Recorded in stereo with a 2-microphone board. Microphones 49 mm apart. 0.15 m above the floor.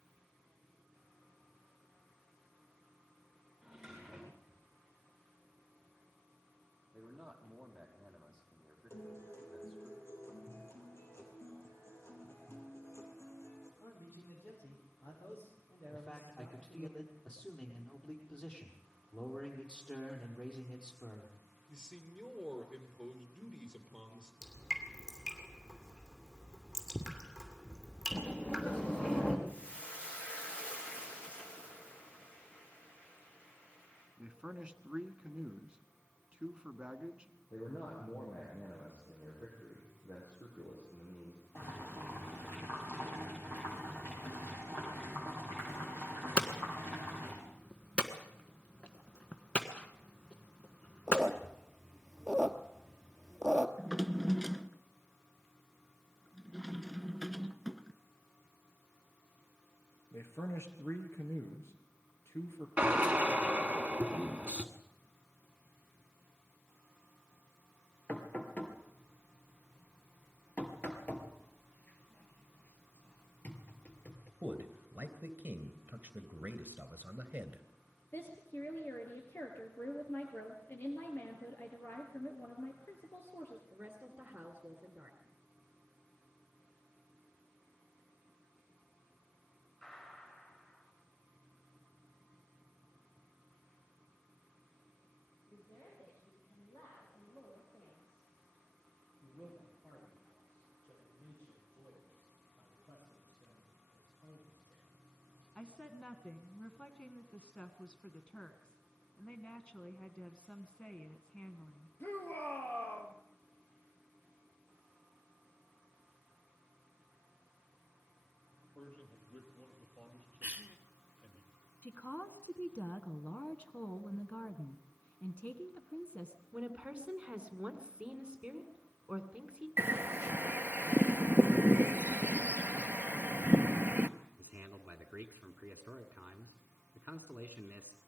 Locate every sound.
3.6 s a drawer: 5° right (ahead or behind), 9.5 m
6.9 s a man speaking: centre (ahead or behind), 4.5 m
8.9 s a guitar: 60° left (ahead or behind), 5 m
13.8 s a man speaking: 45° left (ahead or behind), 7 m
15.9 s a man speaking: 20° left (ahead or behind), 5 m
21.7 s a man speaking: 10° left (ahead or behind), 3.5 m
24.4 s dripping: 5° left (ahead or behind), 2.5 m
28.1 s a sliding door: 30° left (ahead or behind), 4.5 m
29.5 s frying: 45° left (ahead or behind), 9.5 m
34.2 s a man speaking: 20° right (ahead or behind), 1.2 m
37.5 s a man speaking: 65° left (ahead or behind), 5.5 m
41.5 s boiling: 40° left (ahead or behind), 7.5 m
46.4 s hammering: 25° left (ahead or behind), 1.4 m
51.1 s a squeak: 10° right (ahead or behind), 1.3 m
53.8 s a drawer: 5° right (ahead or behind), 0.7 m
60.1 s a man speaking: 60° left (ahead or behind), 3 m
62.8 s a drill: 25° right (ahead or behind), 1.3 m
68.1 s knocking: 30° left (ahead or behind), 2.5 m
74.4 s a man speaking: 30° right (ahead or behind), 2.5 m
78.1 s a woman speaking: 45° left (ahead or behind), 2.5 m
83.7 s a woman speaking: 25° right (ahead or behind), 2 m
89.8 s a gunshot: 15° left (ahead or behind), 9.5 m
95.5 s a woman speaking: 60° left (ahead or behind), 7.5 m
99.2 s a man speaking: 35° left (ahead or behind), 9 m
105.5 s a woman speaking: 20° left (ahead or behind), 1.3 m
112.0 s a shout: 45° left (ahead or behind), 3 m
118.8 s a man speaking: 30° left (ahead or behind), 5 m
120.4 s a cough: 35° right (ahead or behind), 1.3 m
121.8 s a woman speaking: 30° left (ahead or behind), 1.3 m
126.5 s a woman speaking: 25° right (ahead or behind), 1.7 m
129.8 s a bird: 45° right (ahead or behind), 0.7 m
134.4 s a man speaking: 30° right (ahead or behind), 1.3 m